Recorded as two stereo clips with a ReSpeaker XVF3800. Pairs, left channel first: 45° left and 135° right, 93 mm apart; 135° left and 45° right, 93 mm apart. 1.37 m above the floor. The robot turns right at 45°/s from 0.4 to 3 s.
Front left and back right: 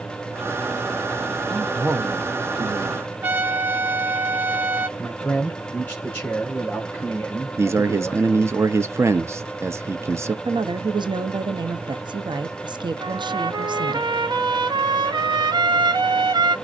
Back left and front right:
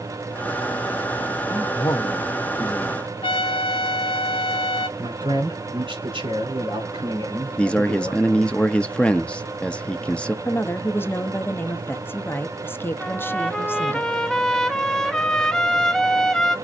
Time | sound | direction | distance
1.5 | a man speaking | 150° left | 0.6 m
3.2 | a trumpet | 155° left | 0.6 m
5.0 | a man speaking | 30° right | 4 m
7.6 | a man speaking | 155° right | 0.5 m
10.4 | a woman speaking | 160° right | 0.6 m
13.0 | a trumpet | 140° right | 0.6 m